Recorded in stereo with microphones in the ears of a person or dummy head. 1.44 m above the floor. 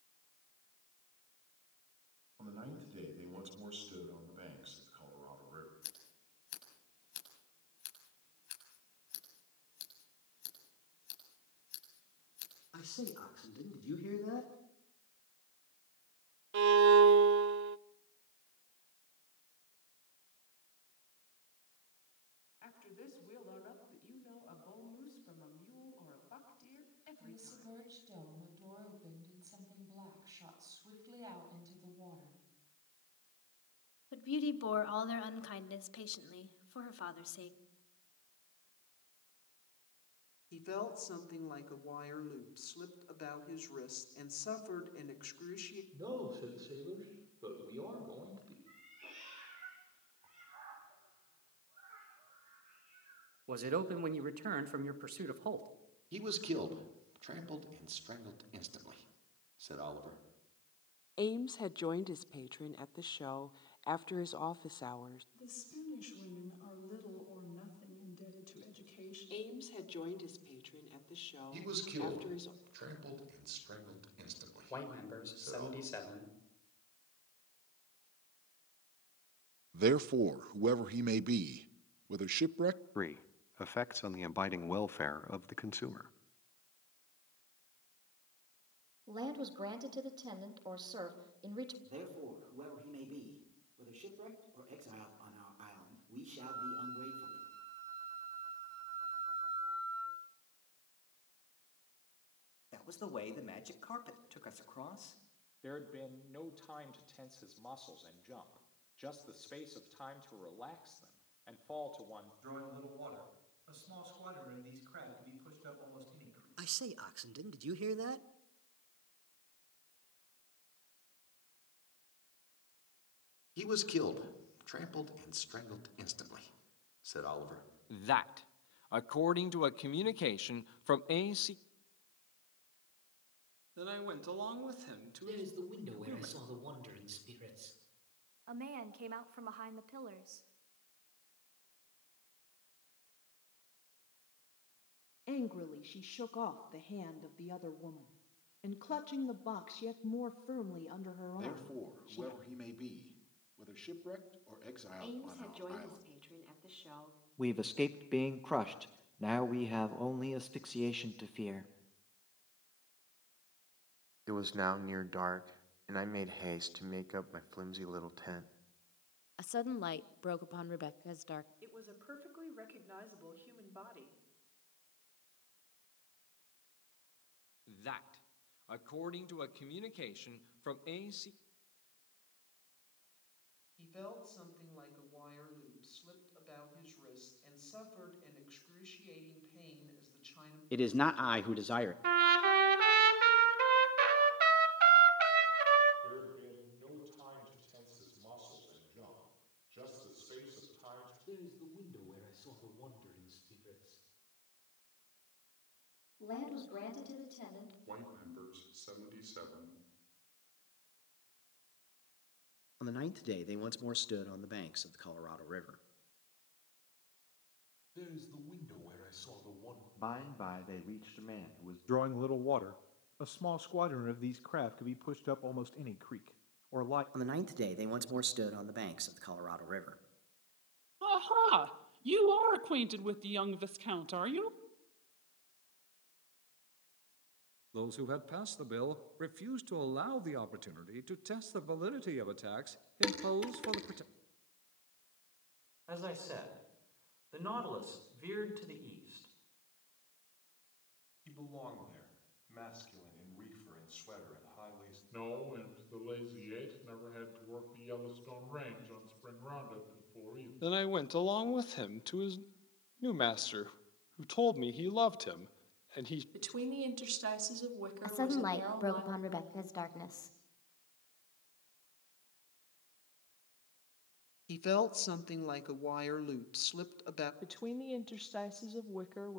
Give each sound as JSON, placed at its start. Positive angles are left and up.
{"t": 2.4, "sound": "a man speaking", "side_deg": -30, "distance_m": 6.5}
{"t": 5.8, "sound": "scissors", "side_deg": 55, "distance_m": 8.5}
{"t": 12.7, "sound": "a man speaking", "side_deg": 75, "distance_m": 2.5}
{"t": 16.5, "sound": "a violin", "side_deg": -65, "distance_m": 0.5}
{"t": 22.6, "sound": "a woman speaking", "side_deg": 50, "distance_m": 7.0}
{"t": 27.2, "sound": "a woman speaking", "side_deg": -25, "distance_m": 7.5}
{"t": 34.1, "sound": "a woman speaking", "side_deg": 80, "distance_m": 2.5}
{"t": 40.5, "sound": "a woman speaking", "side_deg": 60, "distance_m": 3.0}
{"t": 45.9, "sound": "a man speaking", "side_deg": -25, "distance_m": 6.0}
{"t": 48.7, "sound": "a cat meowing", "side_deg": -35, "distance_m": 5.5}
{"t": 53.5, "sound": "a man speaking", "side_deg": -45, "distance_m": 1.6}
{"t": 56.1, "sound": "a man speaking", "side_deg": -40, "distance_m": 3.0}
{"t": 61.2, "sound": "a woman speaking", "side_deg": 25, "distance_m": 0.6}
{"t": 65.3, "sound": "a woman speaking", "side_deg": 50, "distance_m": 7.0}
{"t": 69.3, "sound": "a woman speaking", "side_deg": 30, "distance_m": 3.5}
{"t": 71.5, "sound": "a man speaking", "side_deg": -65, "distance_m": 5.5}
{"t": 74.7, "sound": "a man speaking", "side_deg": 10, "distance_m": 6.5}
{"t": 79.7, "sound": "a man speaking", "side_deg": -55, "distance_m": 0.6}
{"t": 83.0, "sound": "a man speaking", "side_deg": 15, "distance_m": 0.6}
{"t": 89.1, "sound": "a woman speaking", "side_deg": -30, "distance_m": 3.0}
{"t": 91.8, "sound": "a man speaking", "side_deg": -35, "distance_m": 3.5}
{"t": 96.4, "sound": "a flute", "side_deg": -75, "distance_m": 7.5}
{"t": 102.7, "sound": "a man speaking", "side_deg": 40, "distance_m": 2.0}
{"t": 105.6, "sound": "a man speaking", "side_deg": 0, "distance_m": 1.7}
{"t": 112.4, "sound": "a man speaking", "side_deg": -60, "distance_m": 8.5}
{"t": 116.6, "sound": "a man speaking", "side_deg": -80, "distance_m": 1.0}
{"t": 123.6, "sound": "a man speaking", "side_deg": 85, "distance_m": 3.5}
{"t": 127.9, "sound": "a man speaking", "side_deg": 65, "distance_m": 0.7}
{"t": 133.8, "sound": "a man speaking", "side_deg": -80, "distance_m": 2.5}
{"t": 135.3, "sound": "a man speaking", "side_deg": -45, "distance_m": 5.0}
{"t": 138.5, "sound": "a woman speaking", "side_deg": -50, "distance_m": 1.4}
{"t": 145.3, "sound": "a woman speaking", "side_deg": 40, "distance_m": 1.5}
{"t": 151.3, "sound": "a man speaking", "side_deg": 0, "distance_m": 3.0}
{"t": 155.0, "sound": "a woman speaking", "side_deg": 0, "distance_m": 3.0}
{"t": 157.4, "sound": "a man speaking", "side_deg": -5, "distance_m": 0.8}
{"t": 164.3, "sound": "a man speaking", "side_deg": -15, "distance_m": 0.9}
{"t": 169.4, "sound": "a woman speaking", "side_deg": 60, "distance_m": 0.9}
{"t": 171.6, "sound": "a woman speaking", "side_deg": -15, "distance_m": 3.5}
{"t": 177.7, "sound": "a man speaking", "side_deg": 65, "distance_m": 1.3}
{"t": 183.8, "sound": "a woman speaking", "side_deg": 0, "distance_m": 8.5}
{"t": 190.7, "sound": "a man speaking", "side_deg": 0, "distance_m": 0.6}
{"t": 192.0, "sound": "a trumpet", "side_deg": -60, "distance_m": 2.5}
{"t": 196.0, "sound": "a man speaking", "side_deg": -30, "distance_m": 8.0}
{"t": 201.3, "sound": "a man speaking", "side_deg": 25, "distance_m": 4.5}
{"t": 206.2, "sound": "a woman speaking", "side_deg": 55, "distance_m": 4.5}
{"t": 207.9, "sound": "a man speaking", "side_deg": -50, "distance_m": 5.5}
{"t": 212.8, "sound": "a man speaking", "side_deg": 55, "distance_m": 0.9}
{"t": 217.9, "sound": "a man speaking", "side_deg": 15, "distance_m": 6.5}
{"t": 220.0, "sound": "a man speaking", "side_deg": 30, "distance_m": 1.5}
{"t": 221.9, "sound": "a man speaking", "side_deg": 55, "distance_m": 0.6}
{"t": 227.1, "sound": "a man speaking", "side_deg": -55, "distance_m": 1.2}
{"t": 231.0, "sound": "a woman speaking", "side_deg": -40, "distance_m": 0.9}
{"t": 237.7, "sound": "a man speaking", "side_deg": -55, "distance_m": 0.6}
{"t": 243.0, "sound": "dishes clattering", "side_deg": -10, "distance_m": 3.0}
{"t": 245.9, "sound": "a man speaking", "side_deg": -10, "distance_m": 4.5}
{"t": 251.2, "sound": "a man speaking", "side_deg": 5, "distance_m": 7.5}
{"t": 255.1, "sound": "a man speaking", "side_deg": 5, "distance_m": 6.0}
{"t": 260.6, "sound": "a man speaking", "side_deg": 25, "distance_m": 0.9}
{"t": 266.3, "sound": "a woman speaking", "side_deg": -80, "distance_m": 3.0}
{"t": 268.0, "sound": "a woman speaking", "side_deg": 25, "distance_m": 1.6}
{"t": 274.5, "sound": "a woman speaking", "side_deg": 55, "distance_m": 1.4}
{"t": 277.4, "sound": "a woman speaking", "side_deg": 0, "distance_m": 0.8}